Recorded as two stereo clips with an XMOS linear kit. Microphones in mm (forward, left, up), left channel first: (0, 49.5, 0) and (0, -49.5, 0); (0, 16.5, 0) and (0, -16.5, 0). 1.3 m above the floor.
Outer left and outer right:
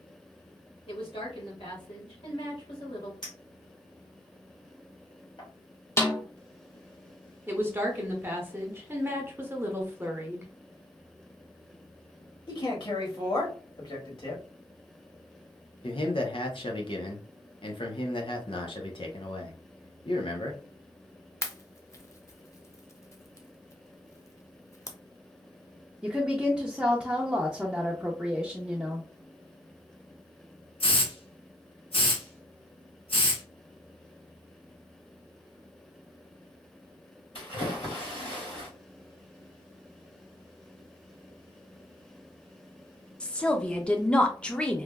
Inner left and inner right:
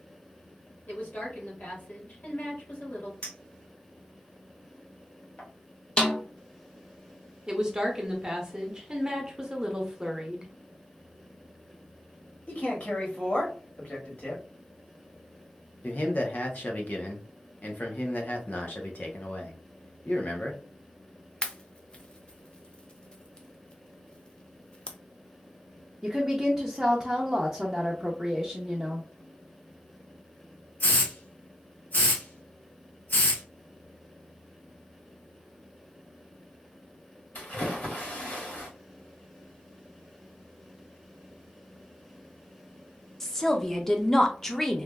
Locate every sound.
0.9 s a woman speaking: 65° left (ahead or behind), 1.6 m
3.2 s a clink: 55° left (ahead or behind), 1.0 m
6.0 s a snare drum: 30° left (ahead or behind), 0.8 m
7.5 s a woman speaking: 25° right (ahead or behind), 0.7 m
12.5 s a man speaking: 55° left (ahead or behind), 1.6 m
15.8 s a man speaking: 60° left (ahead or behind), 0.8 m
21.4 s a pop: 30° left (ahead or behind), 0.5 m
26.0 s a woman speaking: 5° right (ahead or behind), 0.6 m
30.8 s a hiss: 70° left (ahead or behind), 0.8 m
37.4 s a splash: 75° left (ahead or behind), 2 m
43.2 s a woman speaking: 10° left (ahead or behind), 0.6 m